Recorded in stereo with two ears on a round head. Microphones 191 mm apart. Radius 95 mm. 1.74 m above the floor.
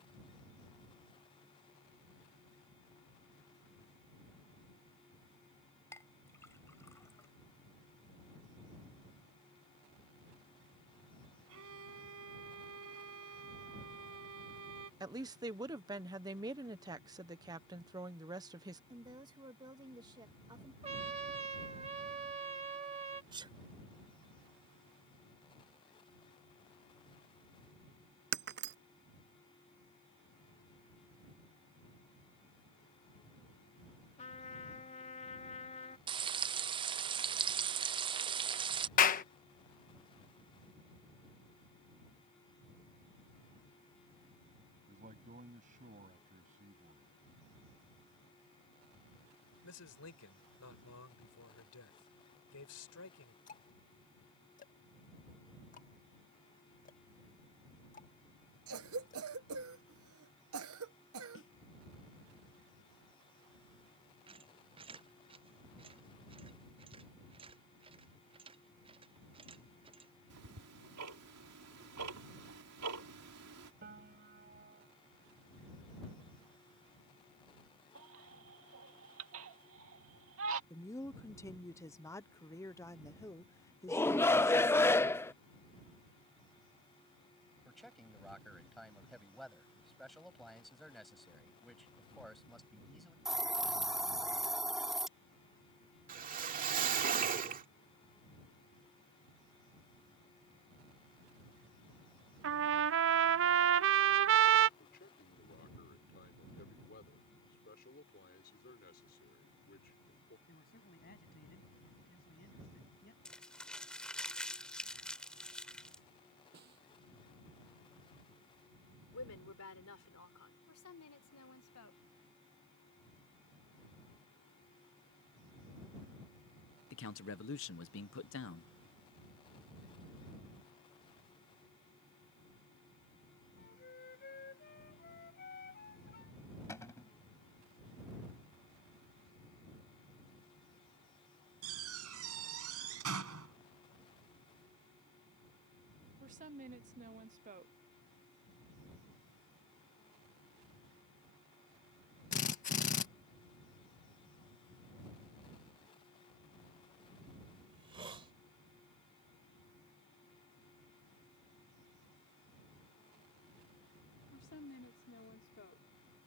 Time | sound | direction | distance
5.9 | a clink | 15° left (ahead or behind) | ?
11.5 | a violin | 75° right (ahead or behind) | ?
15.0 | a woman speaking | 20° right (ahead or behind) | ?
18.9 | a woman speaking | 20° right (ahead or behind) | ?
20.8 | a trumpet | 30° right (ahead or behind) | ?
23.3 | a sneeze | 20° right (ahead or behind) | ?
28.3 | breaking glass | 55° right (ahead or behind) | ?
34.2 | a trumpet | 30° left (ahead or behind) | ?
36.1 | frying | 25° right (ahead or behind) | ?
39.0 | a clap | 40° left (ahead or behind) | ?
44.9 | a man speaking | 35° right (ahead or behind) | ?
49.6 | a man speaking | 85° left | ?
53.5 | ticking | 40° left (ahead or behind) | ?
58.7 | a cough | 75° right (ahead or behind) | ?
61.4 | a snare drum | 65° left (ahead or behind) | ?
64.3 | a squeak | 25° right (ahead or behind) | ?
70.3 | ticking | 85° right | ?
73.8 | a piano | 45° right (ahead or behind) | ?
78.0 | a baby crying | 70° right (ahead or behind) | ?
80.7 | a woman speaking | 15° left (ahead or behind) | ?
83.9 | a shout | 10° left (ahead or behind) | ?
87.7 | a man speaking | centre (ahead or behind) | ?
93.2 | a hiss | centre (ahead or behind) | ?
96.1 | a whoosh | 40° right (ahead or behind) | ?
102.4 | a trumpet | 60° right (ahead or behind) | ?
104.8 | a man speaking | 45° left (ahead or behind) | ?
110.5 | a man speaking | 45° left (ahead or behind) | ?
113.2 | crumpling | 5° left (ahead or behind) | ?
116.5 | a snare drum | 50° right (ahead or behind) | ?
119.1 | a woman speaking | 85° left | ?
120.7 | a woman speaking | 80° left | ?
126.9 | a man speaking | 65° left (ahead or behind) | ?
133.6 | a flute | 45° left (ahead or behind) | ?
136.7 | a cupboard door | 15° left (ahead or behind) | ?
141.6 | a door slam | 75° right (ahead or behind) | ?
146.2 | a woman speaking | 35° right (ahead or behind) | ?
152.3 | a drill | 40° left (ahead or behind) | ?
157.7 | a hiss | 25° right (ahead or behind) | ?
164.3 | a woman speaking | 55° left (ahead or behind) | ?